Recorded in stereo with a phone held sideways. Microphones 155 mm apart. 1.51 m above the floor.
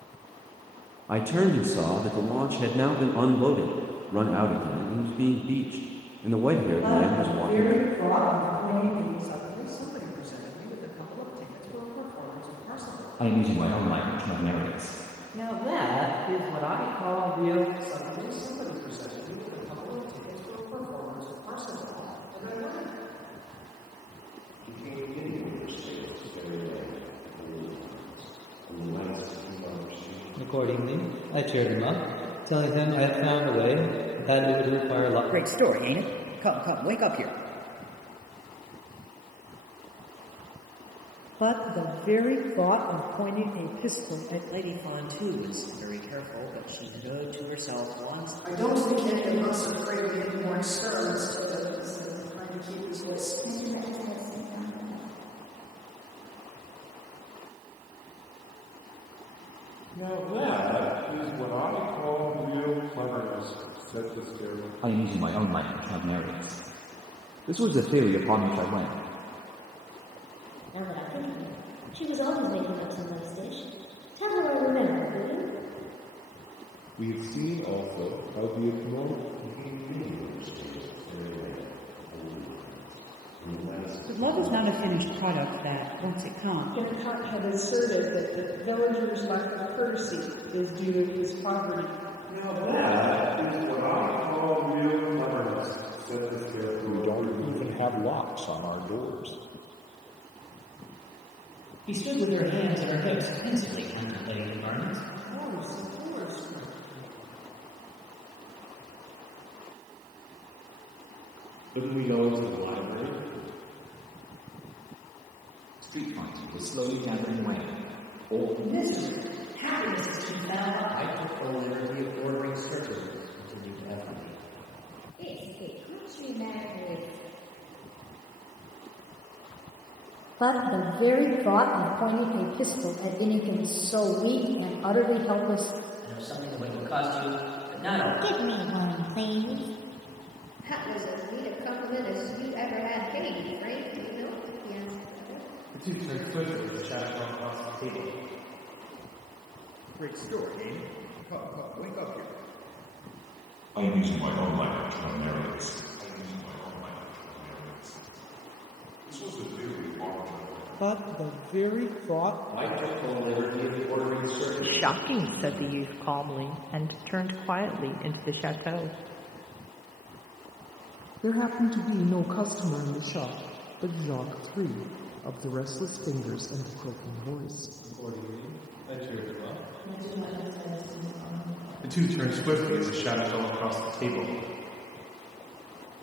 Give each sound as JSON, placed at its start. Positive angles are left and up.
{"t": 1.1, "sound": "a man speaking", "side_deg": -15, "distance_m": 0.8}
{"t": 6.8, "sound": "a woman speaking", "side_deg": 75, "distance_m": 3.5}
{"t": 9.2, "sound": "a man speaking", "side_deg": 75, "distance_m": 2.0}
{"t": 13.2, "sound": "a man speaking", "side_deg": 45, "distance_m": 0.9}
{"t": 15.3, "sound": "a man speaking", "side_deg": -10, "distance_m": 1.3}
{"t": 17.8, "sound": "a man speaking", "side_deg": -30, "distance_m": 3.0}
{"t": 24.5, "sound": "a man speaking", "side_deg": 55, "distance_m": 3.0}
{"t": 30.4, "sound": "a man speaking", "side_deg": 45, "distance_m": 1.1}
{"t": 35.3, "sound": "a man speaking", "side_deg": -60, "distance_m": 0.6}
{"t": 41.4, "sound": "a woman speaking", "side_deg": 55, "distance_m": 0.7}
{"t": 44.5, "sound": "a man speaking", "side_deg": -60, "distance_m": 1.0}
{"t": 48.4, "sound": "a woman speaking", "side_deg": 0, "distance_m": 4.0}
{"t": 53.4, "sound": "a woman speaking", "side_deg": 70, "distance_m": 1.9}
{"t": 60.0, "sound": "a man speaking", "side_deg": 35, "distance_m": 1.5}
{"t": 64.8, "sound": "a man speaking", "side_deg": -35, "distance_m": 0.6}
{"t": 70.7, "sound": "a woman speaking", "side_deg": 45, "distance_m": 1.5}
{"t": 77.0, "sound": "a man speaking", "side_deg": 55, "distance_m": 0.8}
{"t": 79.2, "sound": "a man speaking", "side_deg": 70, "distance_m": 4.0}
{"t": 84.1, "sound": "a woman speaking", "side_deg": -60, "distance_m": 0.9}
{"t": 86.8, "sound": "a woman speaking", "side_deg": 40, "distance_m": 1.4}
{"t": 92.3, "sound": "a man speaking", "side_deg": -85, "distance_m": 3.0}
{"t": 96.8, "sound": "a man speaking", "side_deg": 50, "distance_m": 0.7}
{"t": 101.9, "sound": "a man speaking", "side_deg": 50, "distance_m": 1.9}
{"t": 105.1, "sound": "a woman speaking", "side_deg": -45, "distance_m": 1.6}
{"t": 111.8, "sound": "a man speaking", "side_deg": -60, "distance_m": 1.7}
{"t": 115.8, "sound": "a man speaking", "side_deg": -25, "distance_m": 1.9}
{"t": 118.6, "sound": "a man speaking", "side_deg": 60, "distance_m": 3.5}
{"t": 120.9, "sound": "a man speaking", "side_deg": 75, "distance_m": 1.8}
{"t": 125.2, "sound": "a woman speaking", "side_deg": 75, "distance_m": 1.2}
{"t": 130.4, "sound": "a woman speaking", "side_deg": 30, "distance_m": 1.0}
{"t": 136.0, "sound": "a man speaking", "side_deg": 0, "distance_m": 4.5}
{"t": 138.2, "sound": "a woman speaking", "side_deg": 45, "distance_m": 0.9}
{"t": 140.6, "sound": "a woman speaking", "side_deg": 65, "distance_m": 1.5}
{"t": 145.7, "sound": "a man speaking", "side_deg": -20, "distance_m": 1.7}
{"t": 150.0, "sound": "a man speaking", "side_deg": 70, "distance_m": 1.1}
{"t": 153.8, "sound": "a man speaking", "side_deg": -45, "distance_m": 1.8}
{"t": 156.0, "sound": "a man speaking", "side_deg": 0, "distance_m": 4.0}
{"t": 160.8, "sound": "a woman speaking", "side_deg": 50, "distance_m": 0.5}
{"t": 162.5, "sound": "a man speaking", "side_deg": 50, "distance_m": 2.5}
{"t": 164.6, "sound": "a woman speaking", "side_deg": 10, "distance_m": 0.6}
{"t": 171.2, "sound": "a woman speaking", "side_deg": 25, "distance_m": 0.6}
{"t": 177.8, "sound": "a man speaking", "side_deg": 40, "distance_m": 2.0}
{"t": 179.8, "sound": "a woman speaking", "side_deg": -50, "distance_m": 4.5}
{"t": 181.8, "sound": "a man speaking", "side_deg": -5, "distance_m": 1.5}